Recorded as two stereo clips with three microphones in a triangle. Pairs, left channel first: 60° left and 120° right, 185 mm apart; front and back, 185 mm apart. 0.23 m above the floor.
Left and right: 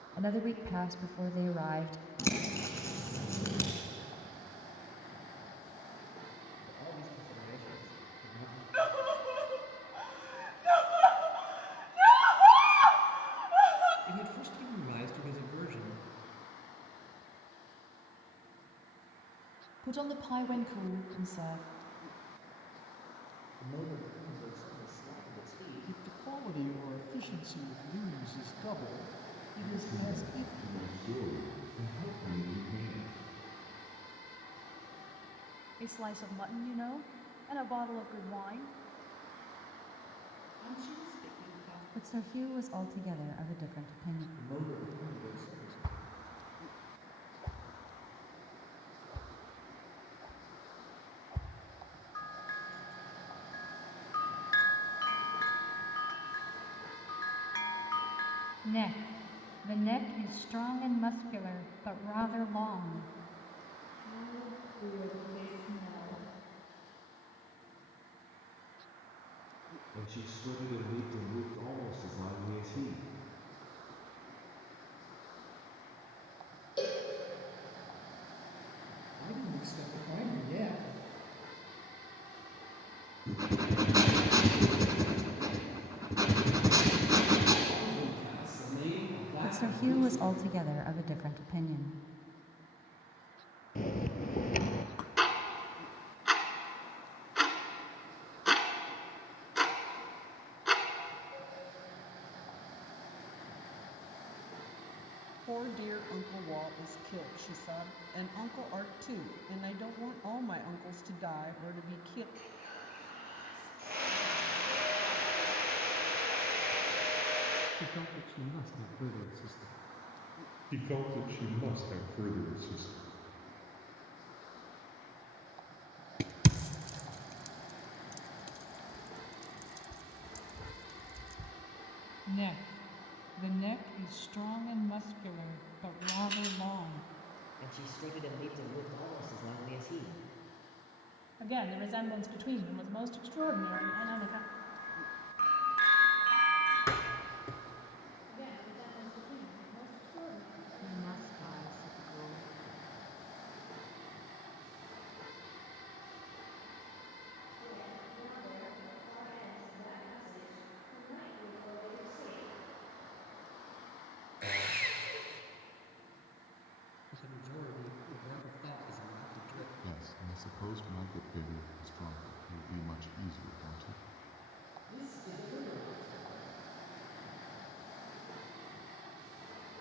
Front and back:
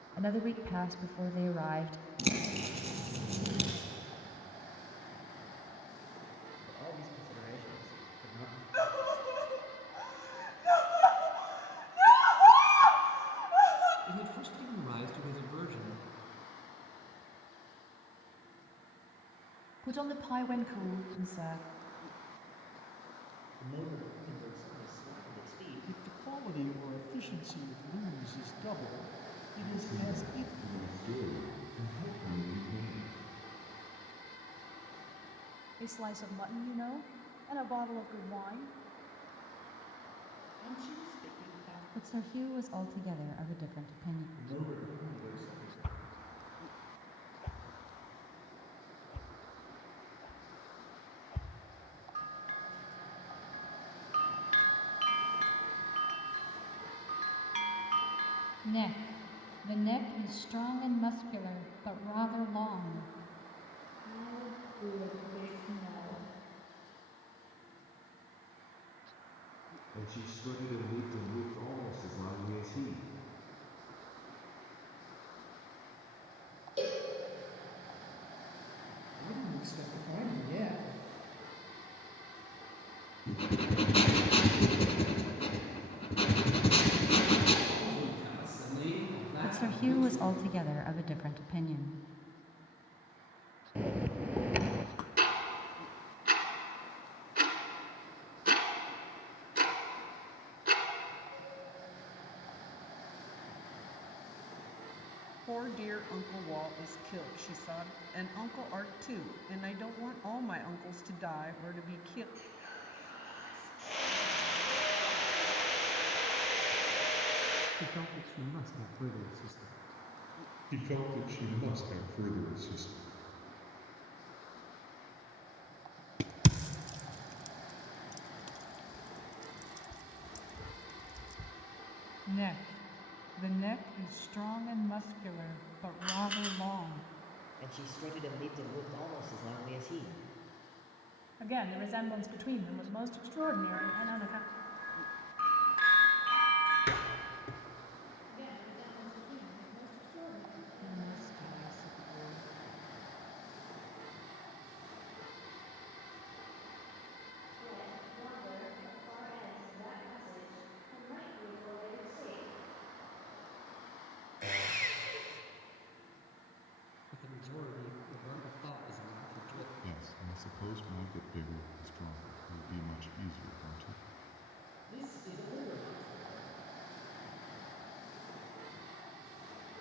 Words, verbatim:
Another week passed before they arrived. For all these considerations, the mo- No! No! It had first given rise to his aversion. Put on the pie when cool and serve. The moment Hindenburg suddenly slackened its speed. If the quality or efficiency of news is doubled, it is as if my story to help you in your pain. A slice of mutton, you know, and a bottle of good wine. Aren't you speaking fast? But Sir Hugh was altogether of a different opinion. The moment Hindenburg suddenly. Neck. The neck is strong and muscular, but rather long. How good they smell. And she strutted and leaped and moved almost as lively as he. I didn't expect to find her yet. But Sir Hugh was altogether of a different opinion. Poor dear Uncle Walt is killed, she sobbed, and Uncle Art too, and I don't want all my uncles to die or to be killed. She felt that she must have further assistance. He felt that she must have further assistance. Neck. The neck is strong and muscular, but rather long. And she strutted and leaped and moved almost as loudly as he. Again, the resemblance between them was most extraordinary and unaccountable. Again, the resemblance between them was most extraordinary and unaccountable. You must die, said the girl. When, yonder, at the far end of that passage, her knight would already escape. But the majority regard thought as allowed to drift. Yes, and I suppose when I get bigger and stronger, it will be much easier, won't it? This is a little untoward.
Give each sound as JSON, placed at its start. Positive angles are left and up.
{"t": 0.2, "sound": "a woman speaking", "azimuth_deg": -135, "distance_m": 0.9}
{"t": 2.2, "sound": "a bird", "azimuth_deg": 130, "distance_m": 3.0}
{"t": 6.7, "sound": "a man speaking", "azimuth_deg": 90, "distance_m": 5.0}
{"t": 8.7, "sound": "a scream", "azimuth_deg": -45, "distance_m": 1.2}
{"t": 14.1, "sound": "a man speaking", "azimuth_deg": -130, "distance_m": 2.5}
{"t": 19.8, "sound": "a woman speaking", "azimuth_deg": -110, "distance_m": 1.0}
{"t": 23.6, "sound": "a man speaking", "azimuth_deg": 135, "distance_m": 5.5}
{"t": 25.9, "sound": "a man speaking", "azimuth_deg": 20, "distance_m": 1.8}
{"t": 29.6, "sound": "a man speaking", "azimuth_deg": -160, "distance_m": 3.5}
{"t": 35.8, "sound": "a woman speaking", "azimuth_deg": 175, "distance_m": 1.0}
{"t": 40.6, "sound": "a woman speaking", "azimuth_deg": -90, "distance_m": 5.5}
{"t": 42.0, "sound": "a woman speaking", "azimuth_deg": -160, "distance_m": 1.0}
{"t": 44.4, "sound": "a man speaking", "azimuth_deg": 165, "distance_m": 7.0}
{"t": 45.8, "sound": "a whoosh", "azimuth_deg": -55, "distance_m": 1.1}
{"t": 52.1, "sound": "a bell", "azimuth_deg": 130, "distance_m": 0.6}
{"t": 58.6, "sound": "a woman speaking", "azimuth_deg": -10, "distance_m": 1.5}
{"t": 64.0, "sound": "a woman speaking", "azimuth_deg": 105, "distance_m": 5.5}
{"t": 69.9, "sound": "a man speaking", "azimuth_deg": -70, "distance_m": 2.5}
{"t": 76.8, "sound": "a cowbell", "azimuth_deg": 125, "distance_m": 6.5}
{"t": 79.2, "sound": "a man speaking", "azimuth_deg": -150, "distance_m": 4.5}
{"t": 83.3, "sound": "breathing", "azimuth_deg": -50, "distance_m": 2.5}
{"t": 87.7, "sound": "a man speaking", "azimuth_deg": -165, "distance_m": 10.0}
{"t": 89.4, "sound": "a woman speaking", "azimuth_deg": -75, "distance_m": 1.0}
{"t": 93.8, "sound": "a bell", "azimuth_deg": 100, "distance_m": 1.3}
{"t": 95.2, "sound": "ticking", "azimuth_deg": 150, "distance_m": 1.6}
{"t": 101.3, "sound": "a cowbell", "azimuth_deg": 180, "distance_m": 10.0}
{"t": 105.5, "sound": "a woman speaking", "azimuth_deg": -100, "distance_m": 1.0}
{"t": 112.3, "sound": "whispering", "azimuth_deg": 105, "distance_m": 4.5}
{"t": 113.8, "sound": "a scream", "azimuth_deg": -90, "distance_m": 4.5}
{"t": 117.8, "sound": "a man speaking", "azimuth_deg": 110, "distance_m": 1.6}
{"t": 120.7, "sound": "a man speaking", "azimuth_deg": 160, "distance_m": 4.0}
{"t": 126.2, "sound": "a crack", "azimuth_deg": -140, "distance_m": 0.7}
{"t": 132.3, "sound": "a woman speaking", "azimuth_deg": 70, "distance_m": 1.2}
{"t": 136.0, "sound": "a rattle", "azimuth_deg": -100, "distance_m": 0.7}
{"t": 137.6, "sound": "a man speaking", "azimuth_deg": 95, "distance_m": 4.5}
{"t": 141.4, "sound": "a woman speaking", "azimuth_deg": -130, "distance_m": 1.6}
{"t": 143.4, "sound": "a bell", "azimuth_deg": 120, "distance_m": 7.5}
{"t": 146.9, "sound": "a door slam", "azimuth_deg": -15, "distance_m": 2.0}
{"t": 148.3, "sound": "a woman speaking", "azimuth_deg": 140, "distance_m": 7.5}
{"t": 150.8, "sound": "a woman speaking", "azimuth_deg": 160, "distance_m": 2.5}
{"t": 157.6, "sound": "a woman speaking", "azimuth_deg": 100, "distance_m": 9.5}
{"t": 164.4, "sound": "sawing", "azimuth_deg": -145, "distance_m": 2.0}
{"t": 167.1, "sound": "a man speaking", "azimuth_deg": 50, "distance_m": 3.0}
{"t": 169.8, "sound": "a man speaking", "azimuth_deg": 5, "distance_m": 1.4}
{"t": 174.9, "sound": "a man speaking", "azimuth_deg": -125, "distance_m": 6.5}